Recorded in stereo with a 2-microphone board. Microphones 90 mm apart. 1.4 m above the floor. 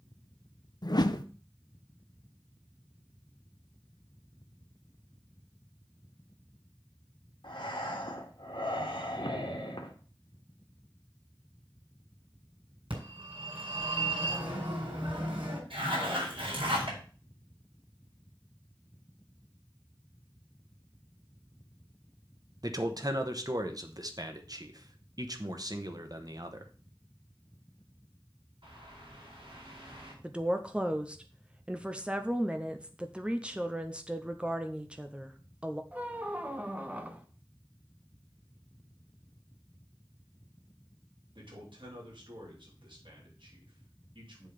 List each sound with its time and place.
0.8 s a whoosh: 50° left (ahead or behind), 0.6 m
7.4 s breathing: 70° left (ahead or behind), 1.6 m
12.9 s a phone ringing: 80° right, 5 m
15.7 s a zipper: 80° right, 4.5 m
22.6 s a man speaking: 45° right (ahead or behind), 1.1 m
28.6 s a bird: 80° right, 4.5 m
30.2 s a woman speaking: 10° right (ahead or behind), 0.6 m
35.9 s a squeak: 20° right (ahead or behind), 0.8 m
41.4 s a man speaking: 65° right (ahead or behind), 3.5 m